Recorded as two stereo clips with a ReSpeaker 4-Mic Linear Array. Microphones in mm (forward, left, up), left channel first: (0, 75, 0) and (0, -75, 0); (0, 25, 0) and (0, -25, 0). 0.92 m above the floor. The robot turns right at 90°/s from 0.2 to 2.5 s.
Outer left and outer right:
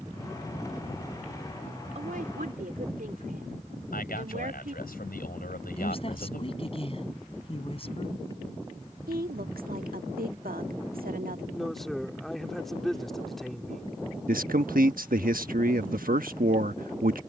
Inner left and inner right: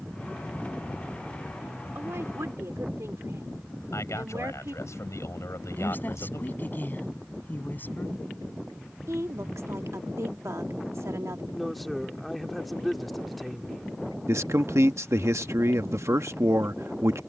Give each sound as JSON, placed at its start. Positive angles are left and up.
{"t": 1.9, "sound": "a woman speaking", "azimuth_deg": -130}
{"t": 3.9, "sound": "a man speaking", "side_deg": 80}
{"t": 5.8, "sound": "a woman speaking", "side_deg": 40}
{"t": 9.1, "sound": "a woman speaking", "side_deg": -80}
{"t": 11.5, "sound": "a man speaking", "side_deg": 0}
{"t": 14.3, "sound": "a man speaking", "side_deg": -70}